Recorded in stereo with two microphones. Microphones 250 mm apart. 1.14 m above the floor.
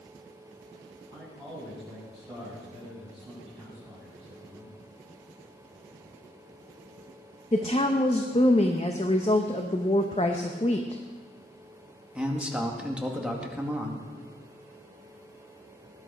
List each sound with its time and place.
1.1 s a man speaking: centre (ahead or behind), 7.5 m
7.5 s a woman speaking: 25° left (ahead or behind), 0.9 m
12.2 s a man speaking: 5° right (ahead or behind), 2 m